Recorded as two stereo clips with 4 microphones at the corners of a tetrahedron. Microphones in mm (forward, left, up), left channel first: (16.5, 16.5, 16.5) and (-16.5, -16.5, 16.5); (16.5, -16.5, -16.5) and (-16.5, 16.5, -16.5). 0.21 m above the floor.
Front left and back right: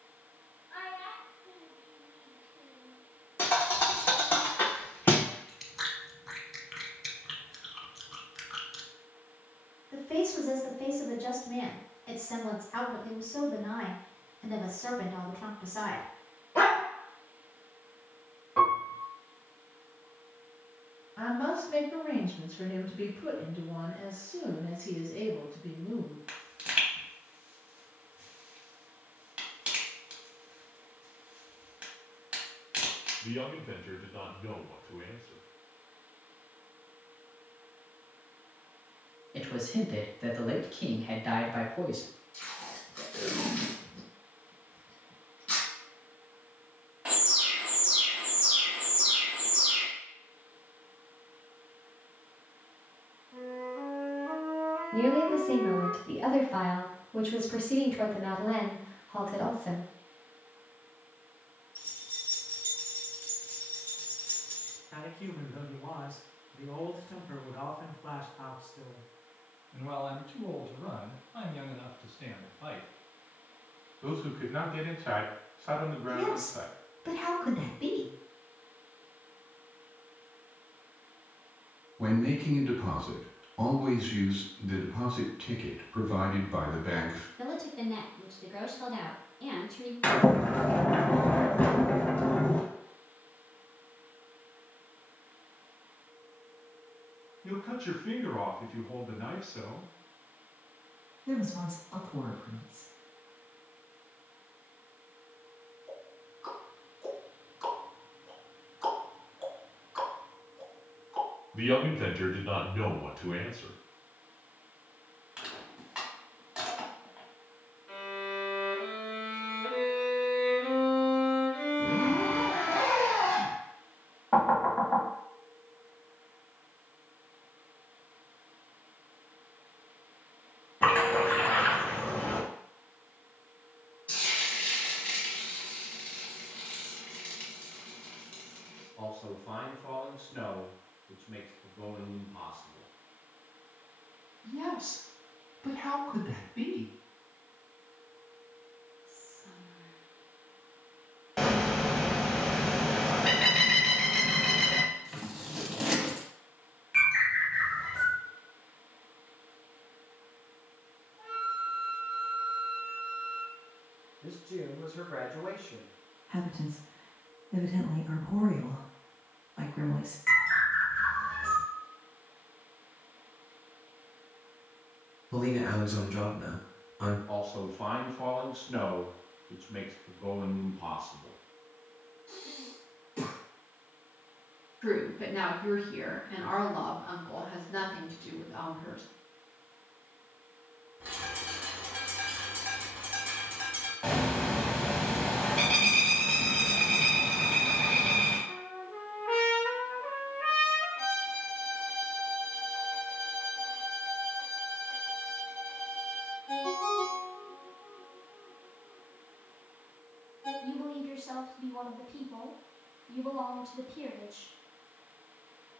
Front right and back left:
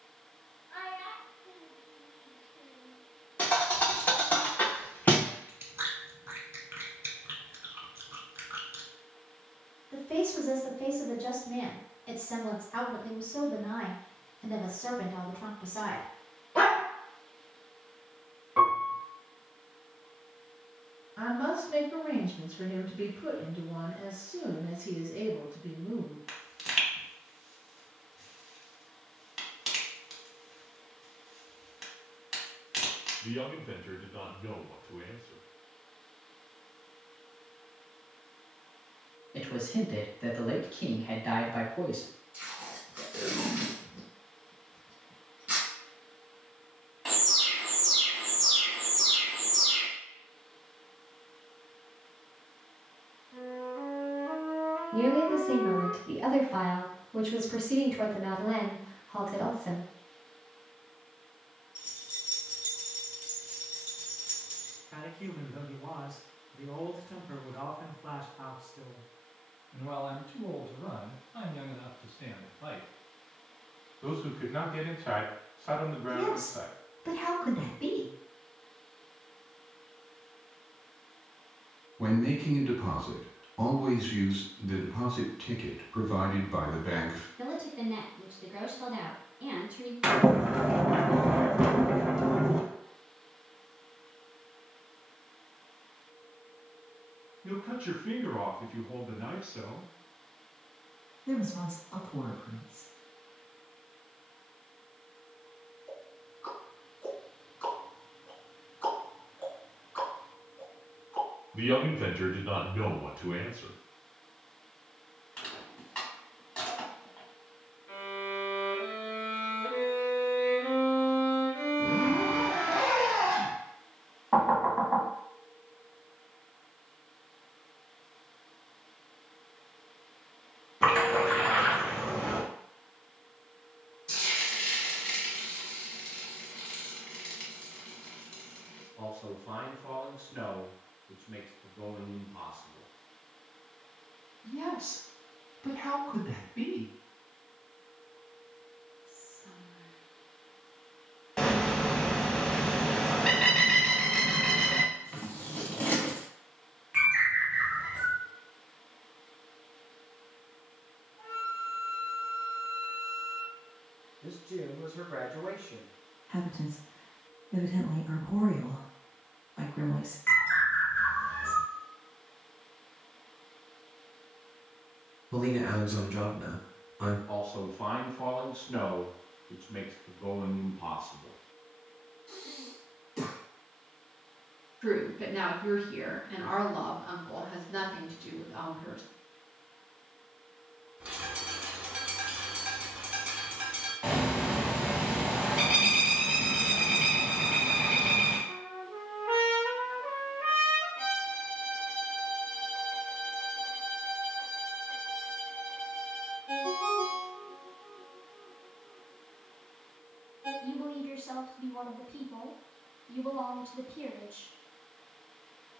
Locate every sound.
0.7 s a child speaking: 10° left, 1.3 m
3.4 s a thud: 10° left, 0.9 m
5.3 s chewing: 140° left, 0.5 m
9.9 s a woman speaking: 15° left, 1.8 m
16.6 s a dog barking: 20° left, 1.3 m
18.6 s a piano: 105° left, 1.6 m
21.2 s a woman speaking: 85° left, 1.7 m
26.3 s a pop: 135° right, 0.9 m
33.2 s a man speaking: 55° left, 1.8 m
39.3 s a man speaking: 60° right, 1.1 m
42.3 s tape being pulled: 95° left, 1.8 m
47.0 s an alarm: 125° right, 0.7 m
53.3 s a flute: 165° right, 0.6 m
54.9 s a woman speaking: 25° left, 1.3 m
61.8 s keys jangling: 75° left, 1.6 m
64.9 s a man speaking: 50° left, 1.8 m
69.7 s a man speaking: 25° right, 1.4 m
74.0 s a man speaking: 105° right, 1.0 m
76.1 s a woman speaking: 85° right, 1.0 m
82.0 s a man speaking: 140° right, 1.0 m
87.4 s a woman speaking: 120° left, 1.1 m
90.0 s a sliding door: 70° left, 0.6 m
97.4 s a man speaking: 130° left, 1.4 m
101.3 s a woman speaking: straight ahead, 1.8 m
105.9 s ticking: 55° right, 1.8 m
111.5 s a man speaking: 165° left, 1.1 m
115.4 s crushing: 80° right, 1.3 m
117.9 s a violin: 25° right, 1.0 m
121.8 s a zipper: 55° left, 1.2 m
124.3 s knocking: 70° left, 0.7 m
130.8 s a splash: 20° left, 1.2 m
134.1 s frying: 10° left, 1.2 m
139.0 s a man speaking: 90° left, 1.7 m
144.4 s a woman speaking: 10° left, 1.8 m
149.1 s whispering: 75° left, 1.6 m
151.4 s a bird: 15° right, 0.5 m
154.9 s scissors: 55° right, 0.7 m
156.9 s a bird: 105° left, 0.8 m
161.2 s a flute: 60° right, 0.6 m
164.2 s a man speaking: 100° left, 1.1 m
166.3 s a woman speaking: 115° right, 1.6 m
170.3 s a bird: 20° right, 1.2 m
175.3 s a man speaking: 165° left, 1.7 m
177.3 s a man speaking: 45° right, 1.2 m
182.3 s breathing: 35° left, 1.2 m
184.8 s a woman speaking: 65° left, 1.7 m
191.0 s a bird: 170° right, 0.6 m
194.0 s a bird: 95° left, 0.9 m
198.5 s a trumpet: 100° left, 0.8 m
201.0 s a violin: 25° right, 1.8 m
206.5 s a ringtone: 100° left, 1.2 m
210.6 s a woman speaking: 50° right, 1.5 m